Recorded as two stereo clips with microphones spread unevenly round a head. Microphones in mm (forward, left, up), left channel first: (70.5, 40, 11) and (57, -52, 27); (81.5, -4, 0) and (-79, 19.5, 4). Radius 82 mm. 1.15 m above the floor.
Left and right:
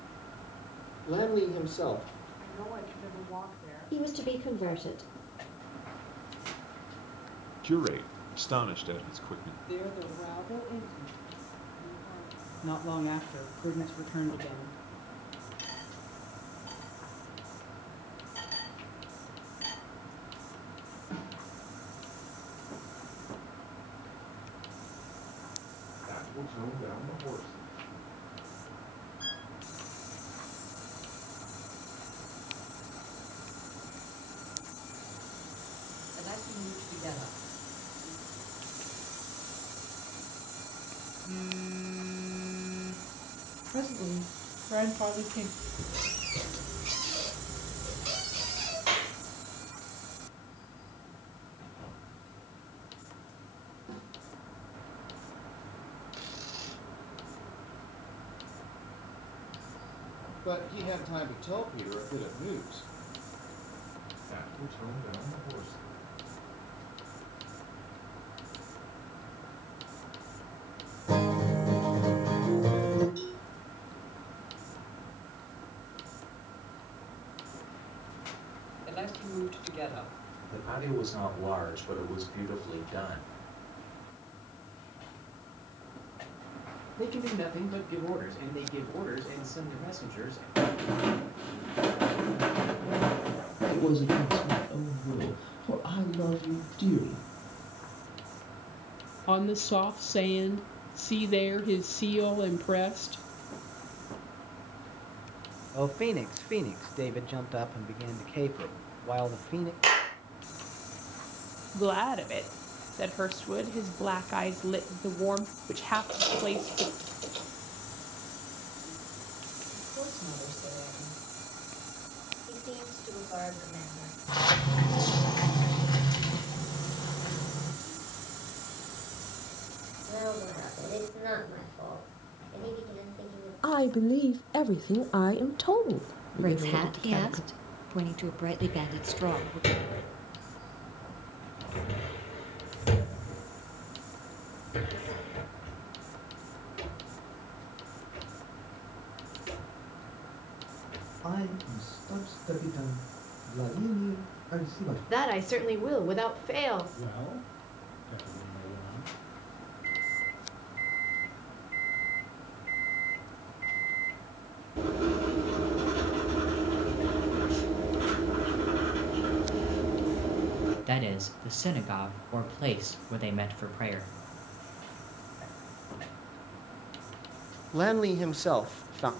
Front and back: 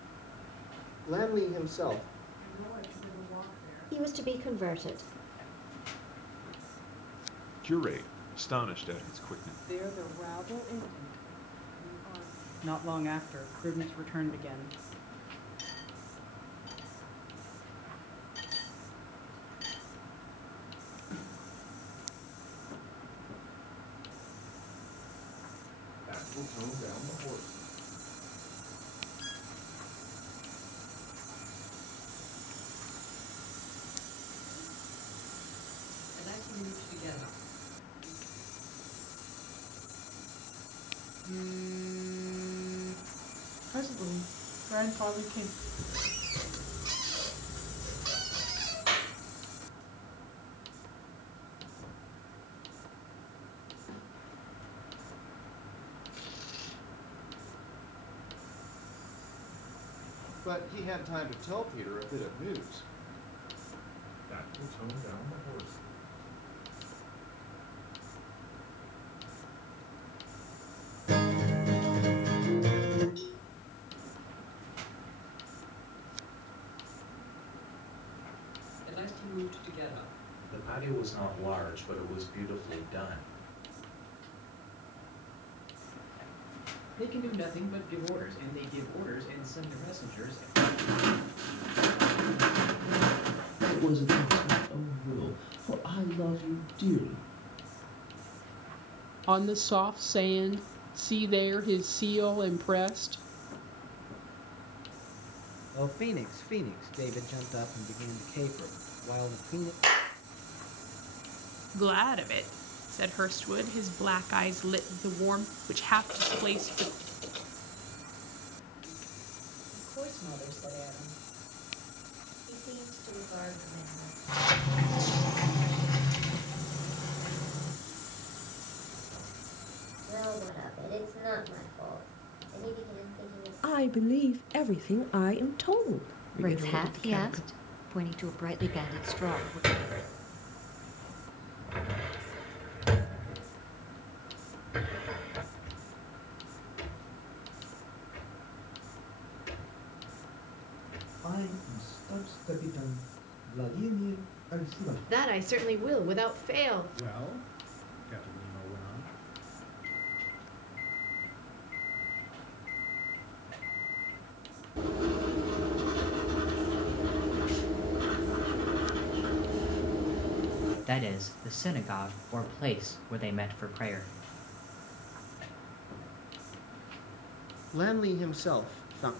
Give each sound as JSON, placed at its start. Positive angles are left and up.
{"t": 1.1, "sound": "a man speaking", "azimuth_deg": 60, "distance_m": 2.0}
{"t": 2.4, "sound": "a woman speaking", "azimuth_deg": -20, "distance_m": 3.5}
{"t": 3.9, "sound": "a woman speaking", "azimuth_deg": 95, "distance_m": 1.0}
{"t": 7.6, "sound": "a man speaking", "azimuth_deg": -90, "distance_m": 0.8}
{"t": 9.6, "sound": "a woman speaking", "azimuth_deg": 70, "distance_m": 1.4}
{"t": 12.6, "sound": "a man speaking", "azimuth_deg": 90, "distance_m": 1.2}
{"t": 15.6, "sound": "cutlery clinking", "azimuth_deg": 10, "distance_m": 1.6}
{"t": 21.1, "sound": "a snare drum", "azimuth_deg": -30, "distance_m": 3.0}
{"t": 26.1, "sound": "a man speaking", "azimuth_deg": -80, "distance_m": 3.5}
{"t": 29.2, "sound": "a violin", "azimuth_deg": 10, "distance_m": 1.5}
{"t": 36.2, "sound": "a man speaking", "azimuth_deg": -60, "distance_m": 4.0}
{"t": 41.2, "sound": "a phone buzzing", "azimuth_deg": -20, "distance_m": 2.5}
{"t": 43.7, "sound": "a woman speaking", "azimuth_deg": -125, "distance_m": 1.7}
{"t": 45.6, "sound": "a squeak", "azimuth_deg": -125, "distance_m": 3.0}
{"t": 48.9, "sound": "a clap", "azimuth_deg": -130, "distance_m": 2.5}
{"t": 53.9, "sound": "a snare drum", "azimuth_deg": -65, "distance_m": 3.5}
{"t": 56.1, "sound": "tearing paper", "azimuth_deg": -50, "distance_m": 3.0}
{"t": 60.5, "sound": "a man speaking", "azimuth_deg": 65, "distance_m": 1.4}
{"t": 64.3, "sound": "a man speaking", "azimuth_deg": -110, "distance_m": 6.0}
{"t": 71.1, "sound": "a guitar", "azimuth_deg": -155, "distance_m": 1.3}
{"t": 73.2, "sound": "a cowbell", "azimuth_deg": -40, "distance_m": 4.0}
{"t": 78.9, "sound": "a man speaking", "azimuth_deg": -25, "distance_m": 5.0}
{"t": 80.5, "sound": "a man speaking", "azimuth_deg": -60, "distance_m": 5.5}
{"t": 87.0, "sound": "a man speaking", "azimuth_deg": -40, "distance_m": 2.0}
{"t": 90.5, "sound": "a rattle", "azimuth_deg": 180, "distance_m": 0.6}
{"t": 93.7, "sound": "a man speaking", "azimuth_deg": 50, "distance_m": 1.7}
{"t": 99.3, "sound": "a woman speaking", "azimuth_deg": 105, "distance_m": 0.5}
{"t": 105.7, "sound": "a man speaking", "azimuth_deg": -20, "distance_m": 0.8}
{"t": 109.8, "sound": "a clap", "azimuth_deg": -125, "distance_m": 3.0}
{"t": 111.7, "sound": "a woman speaking", "azimuth_deg": 170, "distance_m": 0.5}
{"t": 115.9, "sound": "a rattle", "azimuth_deg": -90, "distance_m": 7.0}
{"t": 119.7, "sound": "a woman speaking", "azimuth_deg": -85, "distance_m": 7.0}
{"t": 122.5, "sound": "a woman speaking", "azimuth_deg": -20, "distance_m": 4.5}
{"t": 124.3, "sound": "a sliding door", "azimuth_deg": 55, "distance_m": 1.1}
{"t": 130.1, "sound": "a woman speaking", "azimuth_deg": -120, "distance_m": 5.0}
{"t": 133.6, "sound": "a woman speaking", "azimuth_deg": 40, "distance_m": 0.6}
{"t": 136.4, "sound": "a woman speaking", "azimuth_deg": -95, "distance_m": 0.8}
{"t": 138.6, "sound": "a cupboard door", "azimuth_deg": 85, "distance_m": 1.2}
{"t": 145.5, "sound": "a cupboard door", "azimuth_deg": -85, "distance_m": 7.0}
{"t": 151.2, "sound": "a man speaking", "azimuth_deg": -75, "distance_m": 5.5}
{"t": 155.1, "sound": "a woman speaking", "azimuth_deg": 160, "distance_m": 0.9}
{"t": 156.9, "sound": "a man speaking", "azimuth_deg": 75, "distance_m": 2.5}
{"t": 159.8, "sound": "a microwave", "azimuth_deg": -40, "distance_m": 1.7}
{"t": 164.8, "sound": "writing", "azimuth_deg": -125, "distance_m": 2.0}
{"t": 170.9, "sound": "a man speaking", "azimuth_deg": -90, "distance_m": 1.2}
{"t": 177.7, "sound": "a man speaking", "azimuth_deg": -5, "distance_m": 0.9}